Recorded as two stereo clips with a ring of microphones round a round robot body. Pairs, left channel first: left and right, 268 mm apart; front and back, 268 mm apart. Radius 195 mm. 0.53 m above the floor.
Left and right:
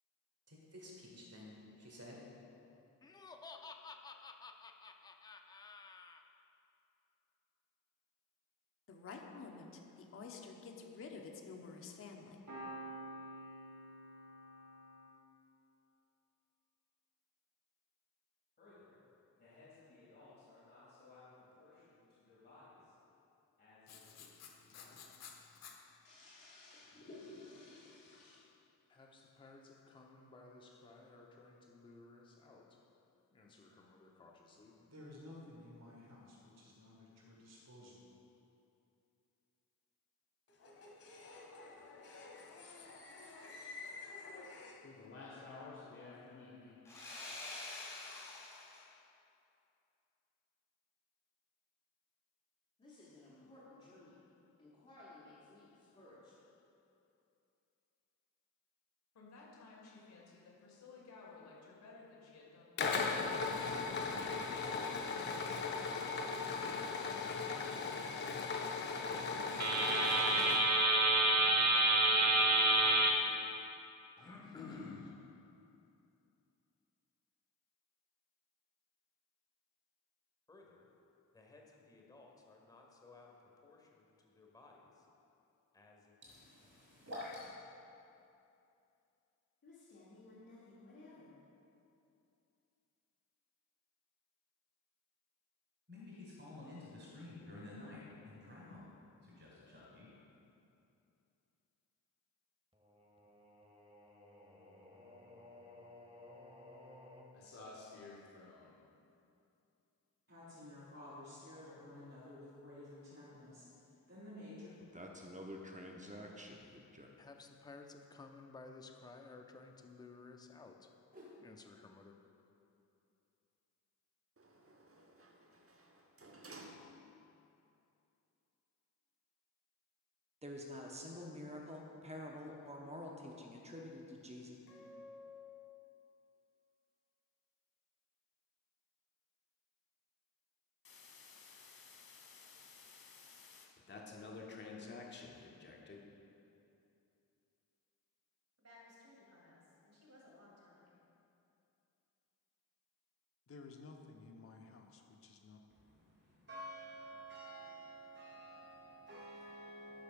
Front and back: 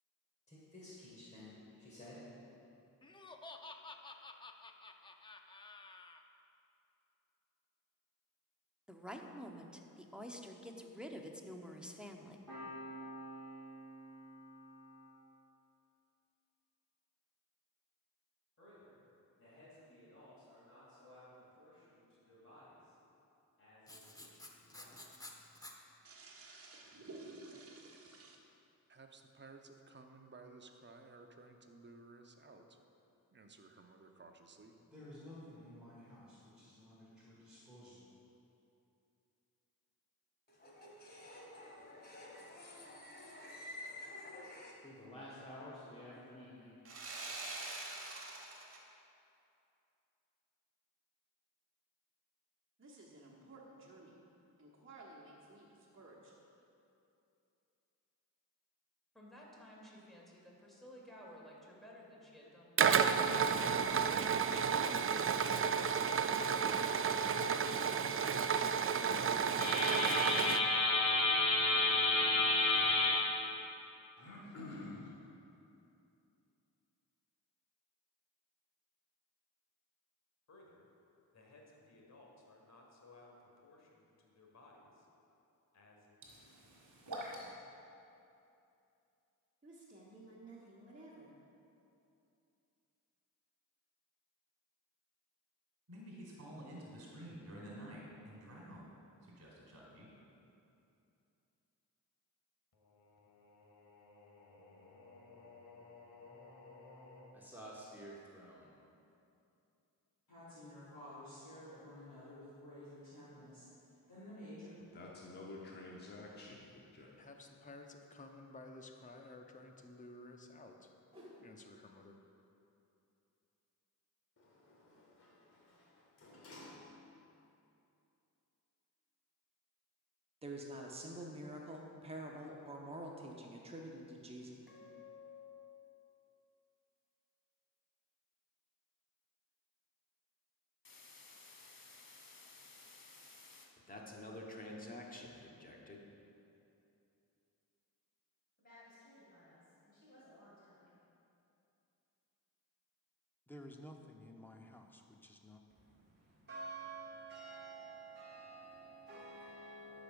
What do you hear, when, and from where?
0.5 s a man speaking: 70° right, 2 m
3.0 s laughter: 40° left, 0.6 m
8.9 s a woman speaking: 95° left, 1.0 m
12.5 s a piano: 80° right, 2.5 m
18.6 s a man speaking: 40° left, 4 m
23.9 s writing: 75° left, 1.3 m
26.1 s a toilet flushing: 155° left, 1.3 m
28.9 s a man speaking: 155° left, 0.8 m
34.9 s a man speaking: 95° right, 2 m
40.5 s a squeak: 55° left, 1.9 m
44.8 s a man speaking: 60° left, 2.0 m
46.9 s sawing: 170° left, 1.6 m
52.8 s a woman speaking: 160° left, 1.3 m
59.1 s a woman speaking: 90° left, 2.5 m
62.8 s a drill: 140° left, 0.5 m
69.6 s a buzzer: 60° right, 1.1 m
74.2 s throat clearing: 15° left, 1.9 m
80.5 s a man speaking: 15° left, 2 m
86.2 s a pop: 140° right, 1.4 m
89.6 s a woman speaking: 130° left, 1.5 m
95.9 s a man speaking: 145° right, 1.9 m
102.7 s singing: 20° right, 1.4 m
107.3 s a man speaking: 100° left, 1.7 m
110.3 s a woman speaking: 45° right, 4 m
114.8 s a man speaking: 35° right, 0.8 m
117.2 s a man speaking: 25° left, 0.8 m
121.1 s a whoosh: 125° right, 1.4 m
124.4 s a sliding door: 50° right, 0.9 m
130.4 s a woman speaking: 135° right, 0.8 m
134.7 s a guitar: 95° left, 3 m
140.8 s a hiss: 45° left, 1.6 m
143.8 s a man speaking: 50° left, 1.5 m
148.6 s a woman speaking: 65° right, 2.5 m
153.5 s a man speaking: 80° left, 1.1 m
155.7 s a bell: 135° right, 1.2 m